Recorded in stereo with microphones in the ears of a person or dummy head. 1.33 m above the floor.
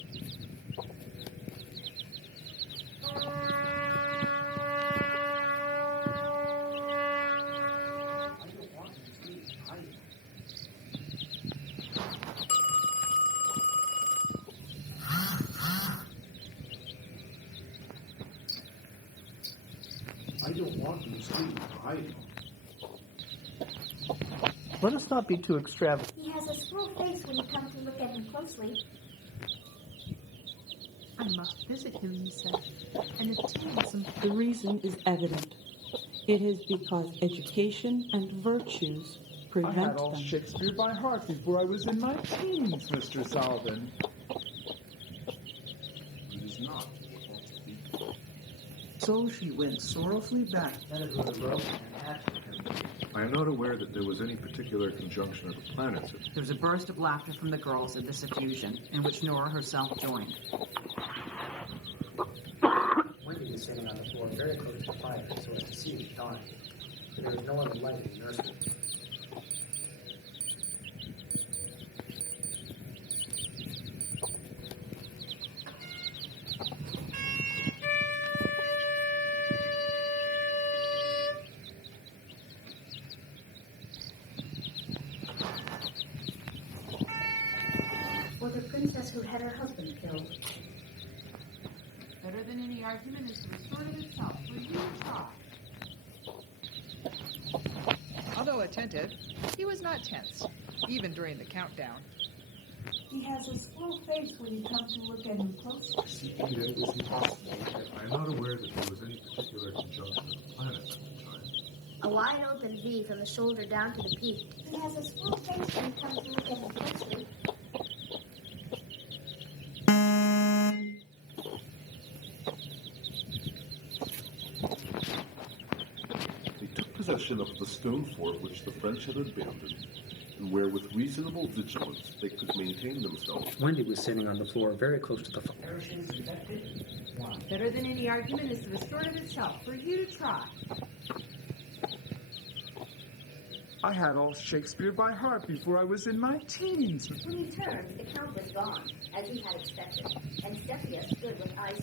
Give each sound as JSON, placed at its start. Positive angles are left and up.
{"t": 3.0, "sound": "a trumpet", "side_deg": -25, "distance_m": 4.5}
{"t": 8.4, "sound": "a man speaking", "side_deg": 10, "distance_m": 8.5}
{"t": 12.5, "sound": "a phone ringing", "side_deg": 30, "distance_m": 0.8}
{"t": 14.9, "sound": "a phone buzzing", "side_deg": 25, "distance_m": 1.6}
{"t": 18.5, "sound": "ticking", "side_deg": 40, "distance_m": 5.5}
{"t": 20.4, "sound": "a man speaking", "side_deg": 50, "distance_m": 4.0}
{"t": 24.8, "sound": "a man speaking", "side_deg": 10, "distance_m": 0.6}
{"t": 26.2, "sound": "a woman speaking", "side_deg": 40, "distance_m": 5.0}
{"t": 31.2, "sound": "a woman speaking", "side_deg": -75, "distance_m": 1.3}
{"t": 34.2, "sound": "a woman speaking", "side_deg": -25, "distance_m": 0.9}
{"t": 39.6, "sound": "a woman speaking", "side_deg": 25, "distance_m": 1.0}
{"t": 46.3, "sound": "a man speaking", "side_deg": 70, "distance_m": 2.5}
{"t": 49.0, "sound": "a woman speaking", "side_deg": -75, "distance_m": 1.8}
{"t": 50.9, "sound": "a man speaking", "side_deg": 10, "distance_m": 6.5}
{"t": 53.1, "sound": "a man speaking", "side_deg": 60, "distance_m": 1.7}
{"t": 56.4, "sound": "a woman speaking", "side_deg": -80, "distance_m": 1.0}
{"t": 60.8, "sound": "a cough", "side_deg": 5, "distance_m": 0.8}
{"t": 63.2, "sound": "a man speaking", "side_deg": 85, "distance_m": 4.0}
{"t": 68.6, "sound": "an alarm clock", "side_deg": -20, "distance_m": 0.8}
{"t": 74.6, "sound": "a sliding door", "side_deg": -45, "distance_m": 1.9}
{"t": 77.8, "sound": "a violin", "side_deg": 45, "distance_m": 1.3}
{"t": 84.0, "sound": "a sliding door", "side_deg": -15, "distance_m": 1.0}
{"t": 88.4, "sound": "a woman speaking", "side_deg": 40, "distance_m": 6.5}
{"t": 90.4, "sound": "a camera shutter", "side_deg": 15, "distance_m": 3.5}
{"t": 92.2, "sound": "a woman speaking", "side_deg": -80, "distance_m": 2.5}
{"t": 98.3, "sound": "a woman speaking", "side_deg": -45, "distance_m": 0.7}
{"t": 103.1, "sound": "a woman speaking", "side_deg": 30, "distance_m": 9.0}
{"t": 106.0, "sound": "a man speaking", "side_deg": 55, "distance_m": 5.5}
{"t": 107.9, "sound": "a man speaking", "side_deg": 50, "distance_m": 9.0}
{"t": 112.0, "sound": "a woman speaking", "side_deg": -75, "distance_m": 1.7}
{"t": 114.6, "sound": "a woman speaking", "side_deg": 40, "distance_m": 6.5}
{"t": 119.9, "sound": "an alarm", "side_deg": 65, "distance_m": 0.8}
{"t": 126.6, "sound": "a man speaking", "side_deg": -30, "distance_m": 1.6}
{"t": 133.6, "sound": "a man speaking", "side_deg": 60, "distance_m": 1.0}
{"t": 135.6, "sound": "a man speaking", "side_deg": -10, "distance_m": 6.0}
{"t": 137.5, "sound": "a woman speaking", "side_deg": 45, "distance_m": 1.3}
{"t": 143.8, "sound": "a woman speaking", "side_deg": 60, "distance_m": 0.8}
{"t": 147.2, "sound": "a woman speaking", "side_deg": 30, "distance_m": 4.5}